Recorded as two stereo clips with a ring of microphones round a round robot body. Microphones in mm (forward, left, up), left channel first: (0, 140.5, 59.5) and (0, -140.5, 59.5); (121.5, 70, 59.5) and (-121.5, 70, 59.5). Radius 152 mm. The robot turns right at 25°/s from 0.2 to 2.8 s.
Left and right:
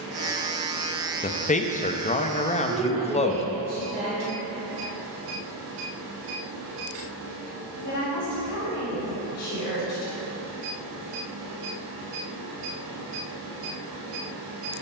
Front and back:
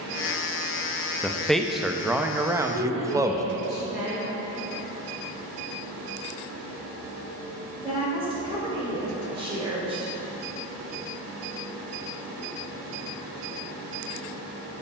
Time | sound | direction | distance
1.2 | a man speaking | 80° left | 0.6 m
2.7 | a woman speaking | 165° right | 2.5 m
7.8 | a woman speaking | 110° left | 2.5 m